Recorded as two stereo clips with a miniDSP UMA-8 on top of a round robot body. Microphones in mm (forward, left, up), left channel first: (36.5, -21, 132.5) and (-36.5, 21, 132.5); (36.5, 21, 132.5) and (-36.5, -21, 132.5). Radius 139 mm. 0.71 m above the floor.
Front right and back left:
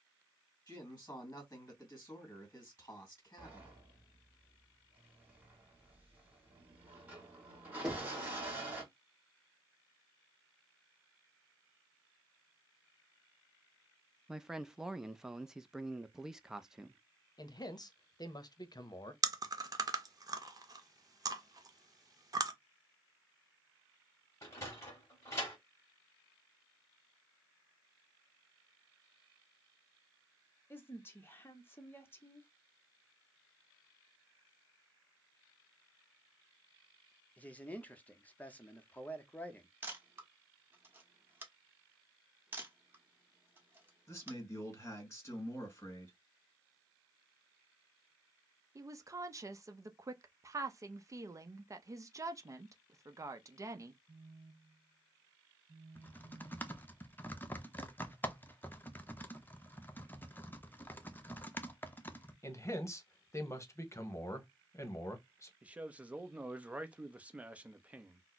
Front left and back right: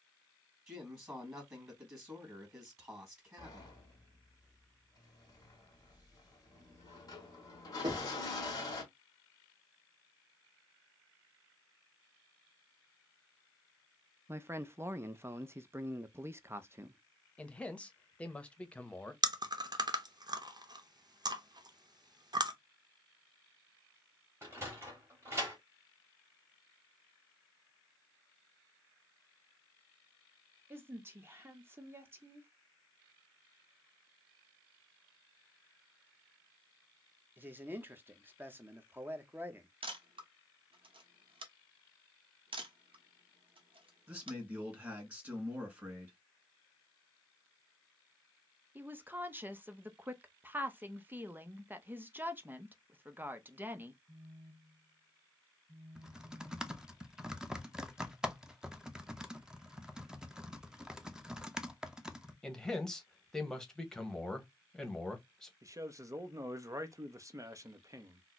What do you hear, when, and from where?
0.7 s a man speaking: 90° right, 2 m
3.4 s a sliding door: 80° left, 1.2 m
7.8 s knocking: 125° right, 1.4 m
14.3 s a man speaking: 130° right, 0.6 m
17.4 s a man speaking: 45° right, 0.9 m
19.2 s chewing: 175° right, 0.9 m
24.4 s a sliding door: 90° right, 0.8 m
30.7 s a woman speaking: 90° right, 0.9 m
37.4 s a man speaking: 95° right, 0.9 m
39.8 s a camera shutter: 145° right, 0.9 m
44.1 s a man speaking: 85° right, 2 m
48.8 s a woman speaking: 155° left, 0.7 m
54.1 s a phone buzzing: 175° left, 0.8 m
56.0 s typing on a keyboard: 75° right, 0.8 m
62.4 s a man speaking: 50° right, 1.2 m
65.6 s a man speaking: 145° right, 0.8 m